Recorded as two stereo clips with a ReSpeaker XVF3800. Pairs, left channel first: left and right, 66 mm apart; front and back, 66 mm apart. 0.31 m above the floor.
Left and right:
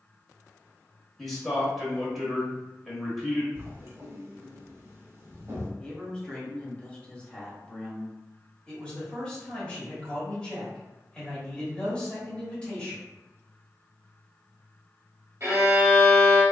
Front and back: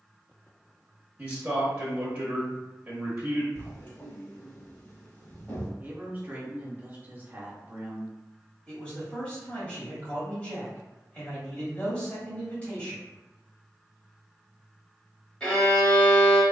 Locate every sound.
1.2 s a man speaking: 175° left, 0.9 m
3.5 s writing: 60° right, 1.0 m
5.8 s a man speaking: 145° left, 1.0 m
8.7 s a man speaking: 40° left, 1.6 m
15.4 s a violin: 75° right, 1.5 m